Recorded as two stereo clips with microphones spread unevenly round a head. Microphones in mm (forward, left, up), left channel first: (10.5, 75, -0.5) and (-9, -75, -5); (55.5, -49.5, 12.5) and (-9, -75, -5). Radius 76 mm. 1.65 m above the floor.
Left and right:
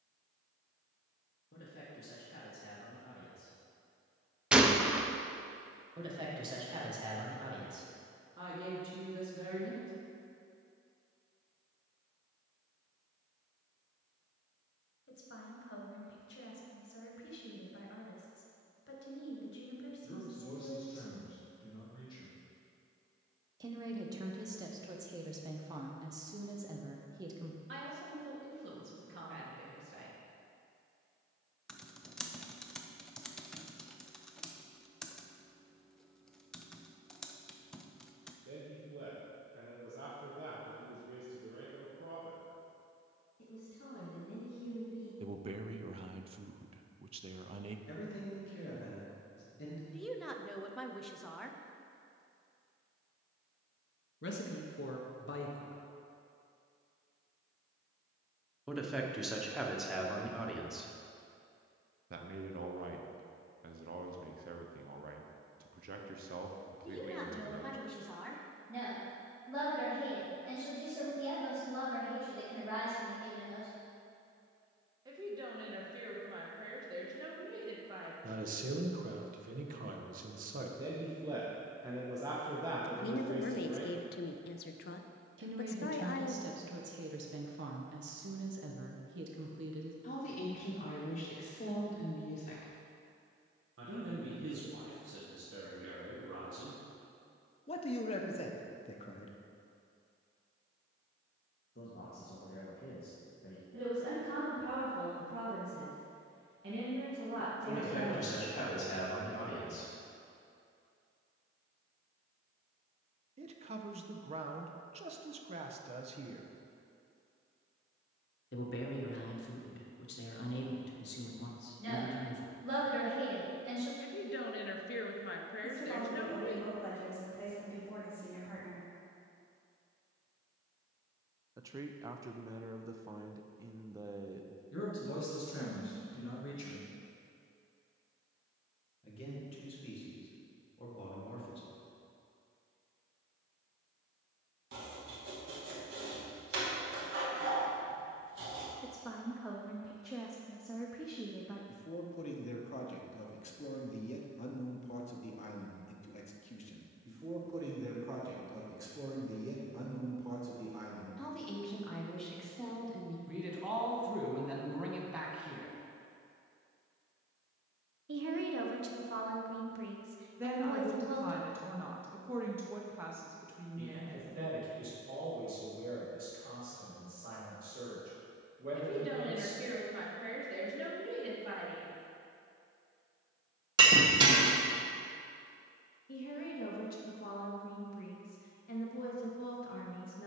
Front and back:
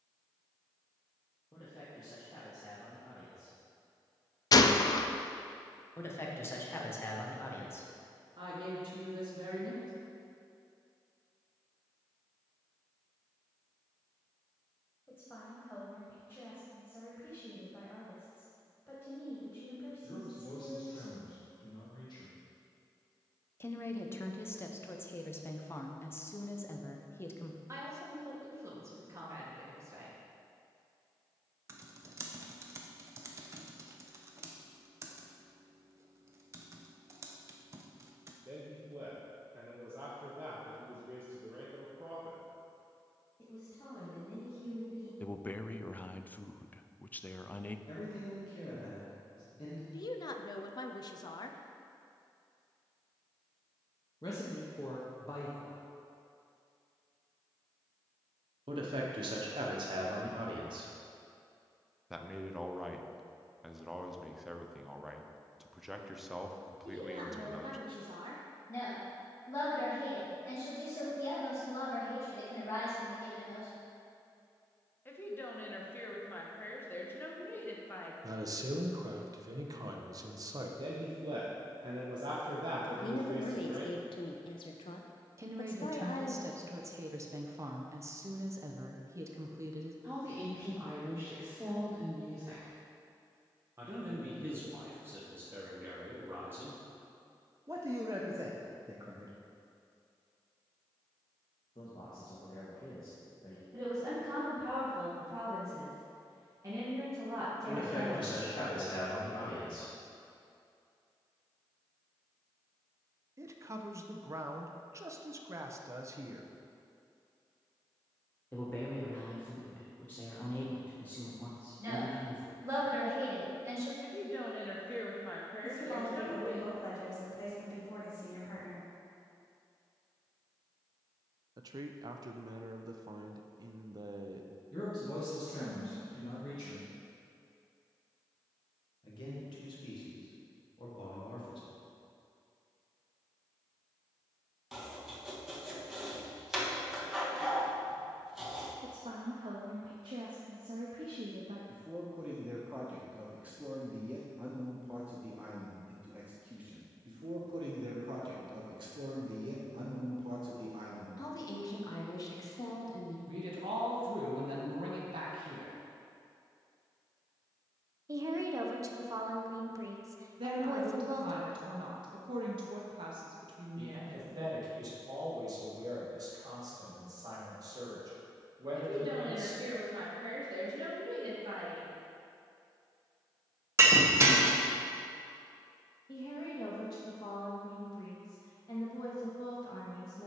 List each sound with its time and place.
1.5 s a man speaking: 65° left, 1.3 m
4.5 s a gunshot: 15° right, 0.5 m
6.0 s a man speaking: 35° right, 1.6 m
8.4 s a woman speaking: 155° right, 2.5 m
15.1 s a woman speaking: 95° left, 1.5 m
20.0 s a man speaking: 20° left, 1.8 m
23.6 s a woman speaking: 30° right, 0.9 m
27.7 s a woman speaking: 110° right, 2 m
31.7 s typing on a keyboard: 160° left, 0.5 m
38.5 s a man speaking: 100° right, 1.2 m
43.4 s a woman speaking: 75° left, 2.5 m
45.2 s a man speaking: 45° right, 0.5 m
47.9 s a man speaking: 65° left, 2.0 m
49.9 s a woman speaking: 5° right, 0.7 m
54.2 s a man speaking: 80° left, 0.8 m
58.7 s a man speaking: 175° left, 1.0 m
62.1 s a man speaking: 70° right, 0.7 m
66.8 s a woman speaking: 170° left, 1.3 m
68.7 s a woman speaking: 15° right, 2 m
75.0 s a woman speaking: 35° right, 1.2 m
78.2 s a man speaking: 125° right, 0.9 m
80.8 s a man speaking: 160° right, 0.9 m
82.8 s a woman speaking: 55° left, 0.6 m
85.4 s a woman speaking: 110° right, 1.0 m
90.0 s a woman speaking: 120° left, 1.0 m
93.8 s a man speaking: 100° right, 1.6 m
97.7 s a man speaking: 130° left, 0.8 m
101.8 s a man speaking: 55° left, 1.4 m
103.7 s a woman speaking: 115° right, 1.9 m
107.7 s a man speaking: 40° left, 3 m
113.4 s a man speaking: 120° right, 0.7 m
118.5 s a man speaking: 95° left, 1.2 m
121.8 s a woman speaking: 105° right, 3 m
124.0 s a woman speaking: 90° left, 0.8 m
125.6 s a woman speaking: 10° left, 2 m
131.6 s a man speaking: 160° right, 0.5 m
134.7 s a man speaking: 80° left, 2.5 m
139.0 s a man speaking: 25° left, 1.8 m
144.7 s chopping: 75° right, 2.5 m
148.8 s a woman speaking: 170° left, 0.7 m
151.7 s a man speaking: 115° left, 0.9 m
157.1 s a man speaking: 165° right, 1.4 m
161.2 s a woman speaking: 5° right, 1.0 m
163.3 s a man speaking: straight behind, 1.5 m
168.1 s a woman speaking: 120° right, 1.0 m
170.4 s a woman speaking: 175° right, 0.7 m
173.8 s a man speaking: 130° right, 2.5 m
178.7 s a woman speaking: 145° right, 1.6 m
183.8 s breaking glass: 125° right, 1.0 m
186.1 s a woman speaking: 55° left, 1.5 m